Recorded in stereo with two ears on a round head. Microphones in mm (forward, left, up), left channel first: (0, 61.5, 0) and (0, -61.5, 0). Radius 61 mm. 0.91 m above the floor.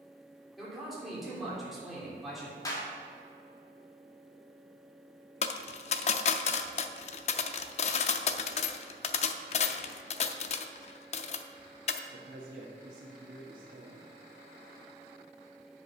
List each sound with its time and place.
0.6 s a man speaking: centre (ahead or behind), 3 m
2.6 s a clap: 25° left (ahead or behind), 1.7 m
5.4 s a dropped coin: 50° left (ahead or behind), 0.5 m
12.1 s a man speaking: 70° right (ahead or behind), 1.6 m